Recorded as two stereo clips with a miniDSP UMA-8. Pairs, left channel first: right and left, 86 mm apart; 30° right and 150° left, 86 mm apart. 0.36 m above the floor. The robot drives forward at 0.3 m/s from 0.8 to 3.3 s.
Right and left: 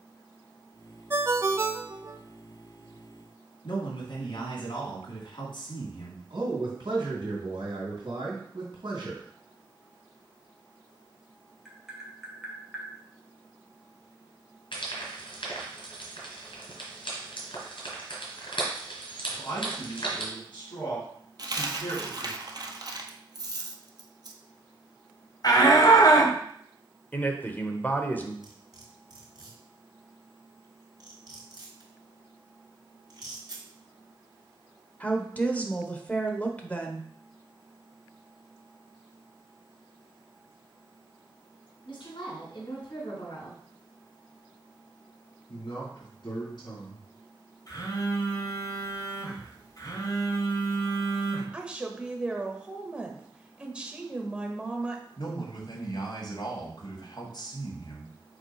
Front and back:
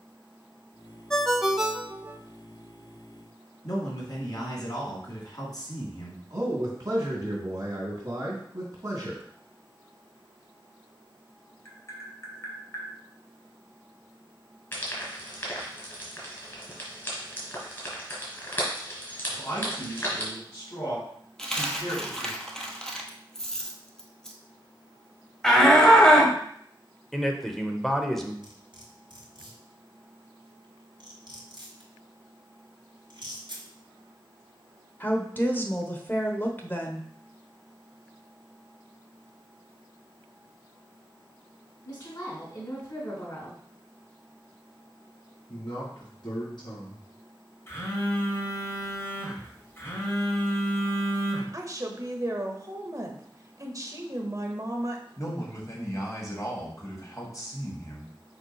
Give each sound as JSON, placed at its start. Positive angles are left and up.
{"t": 1.1, "sound": "a ringtone", "azimuth_deg": 45, "distance_m": 0.5}
{"t": 3.6, "sound": "a man speaking", "azimuth_deg": -70, "distance_m": 2.5}
{"t": 6.3, "sound": "a man speaking", "azimuth_deg": 105, "distance_m": 2.5}
{"t": 11.7, "sound": "tapping", "azimuth_deg": 5, "distance_m": 1.7}
{"t": 14.7, "sound": "frying", "azimuth_deg": -90, "distance_m": 2.5}
{"t": 19.3, "sound": "a man speaking", "azimuth_deg": -70, "distance_m": 3.5}
{"t": 21.4, "sound": "a dropped coin", "azimuth_deg": 55, "distance_m": 1.0}
{"t": 25.4, "sound": "a shout", "azimuth_deg": -110, "distance_m": 1.7}
{"t": 27.1, "sound": "a man speaking", "azimuth_deg": -110, "distance_m": 0.8}
{"t": 28.4, "sound": "cutlery clinking", "azimuth_deg": 125, "distance_m": 2.0}
{"t": 35.0, "sound": "a woman speaking", "azimuth_deg": -45, "distance_m": 0.9}
{"t": 41.9, "sound": "a woman speaking", "azimuth_deg": -75, "distance_m": 4.0}
{"t": 45.5, "sound": "a man speaking", "azimuth_deg": -60, "distance_m": 3.5}
{"t": 47.7, "sound": "a phone buzzing", "azimuth_deg": -75, "distance_m": 1.9}
{"t": 51.5, "sound": "a woman speaking", "azimuth_deg": 160, "distance_m": 1.1}
{"t": 55.2, "sound": "a man speaking", "azimuth_deg": -75, "distance_m": 2.0}